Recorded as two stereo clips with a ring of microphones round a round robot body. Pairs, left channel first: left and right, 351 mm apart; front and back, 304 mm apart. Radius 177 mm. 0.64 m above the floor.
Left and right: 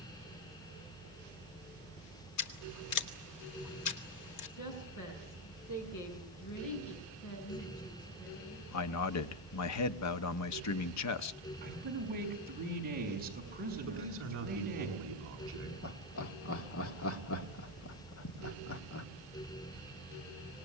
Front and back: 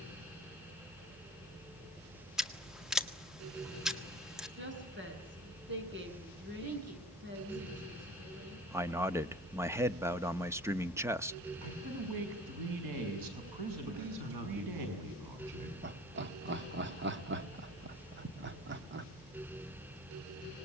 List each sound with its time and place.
2.4 s scissors: 90° left, 1.7 m
4.6 s a woman speaking: 130° left, 8.5 m
6.6 s a woman speaking: 145° left, 9 m
8.7 s a man speaking: 100° left, 0.9 m
11.6 s a man speaking: 155° right, 5.5 m
13.9 s a man speaking: 145° right, 6.5 m
15.8 s laughter: 135° left, 2 m